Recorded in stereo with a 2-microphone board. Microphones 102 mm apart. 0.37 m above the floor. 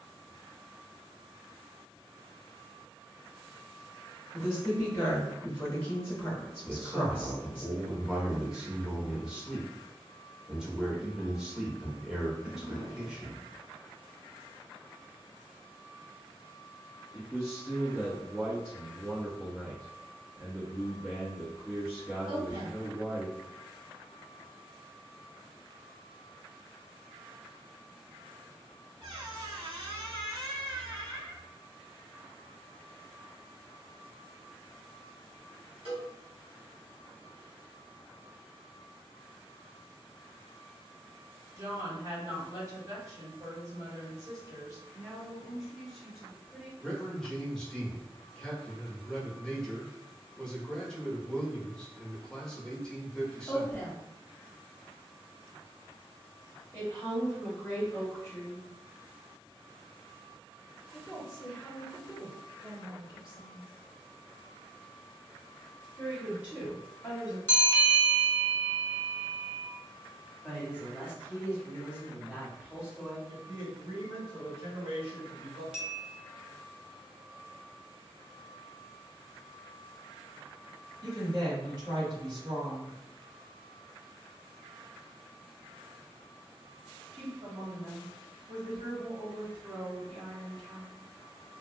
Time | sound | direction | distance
4.3 | a woman speaking | 25° left (ahead or behind) | 0.9 m
6.6 | a man speaking | 5° right (ahead or behind) | 0.8 m
12.4 | a drawer | 50° right (ahead or behind) | 0.7 m
17.1 | a man speaking | 25° right (ahead or behind) | 1.7 m
22.3 | a woman speaking | 65° right (ahead or behind) | 1.9 m
29.0 | a squeak | 60° right (ahead or behind) | 0.6 m
35.9 | a cowbell | 65° right (ahead or behind) | 1.3 m
41.6 | a woman speaking | 35° right (ahead or behind) | 1.3 m
44.9 | a woman speaking | centre (ahead or behind) | 1.1 m
46.8 | a man speaking | 5° left (ahead or behind) | 0.8 m
53.5 | a woman speaking | 15° left (ahead or behind) | 1.0 m
56.7 | a woman speaking | 30° left (ahead or behind) | 1.4 m
60.9 | a woman speaking | 10° right (ahead or behind) | 1.5 m
66.0 | a woman speaking | 15° right (ahead or behind) | 1.4 m
67.5 | a bell | 15° left (ahead or behind) | 1.5 m
70.4 | a man speaking | 10° right (ahead or behind) | 1.1 m
73.3 | a man speaking | 55° right (ahead or behind) | 2.0 m
75.7 | a bell | 10° right (ahead or behind) | 0.6 m
81.0 | a woman speaking | 50° right (ahead or behind) | 1.8 m
87.1 | a woman speaking | 60° right (ahead or behind) | 1.6 m